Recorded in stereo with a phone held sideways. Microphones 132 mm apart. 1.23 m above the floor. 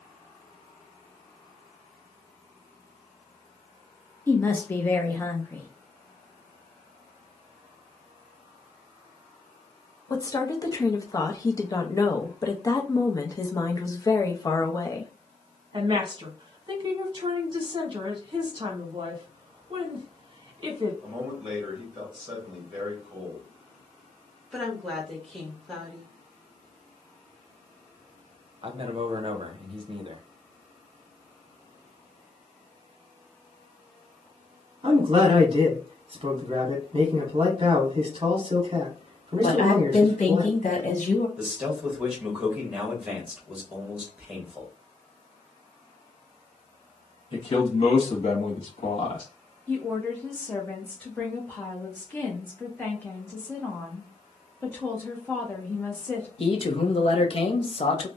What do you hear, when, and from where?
4.3 s a woman speaking: 15° left (ahead or behind), 0.5 m
10.1 s a woman speaking: 25° left (ahead or behind), 0.6 m
15.7 s a woman speaking: 35° right (ahead or behind), 1.0 m
21.0 s a man speaking: 10° right (ahead or behind), 1.4 m
24.5 s a woman speaking: centre (ahead or behind), 1.3 m
28.6 s a man speaking: 40° right (ahead or behind), 0.7 m
34.8 s a man speaking: 40° right (ahead or behind), 1.1 m
39.4 s a woman speaking: 65° left (ahead or behind), 1.1 m
41.4 s a man speaking: 5° right (ahead or behind), 1.3 m
47.3 s a man speaking: 50° left (ahead or behind), 1.5 m
49.7 s a woman speaking: 15° left (ahead or behind), 0.7 m
56.4 s a man speaking: 45° left (ahead or behind), 0.7 m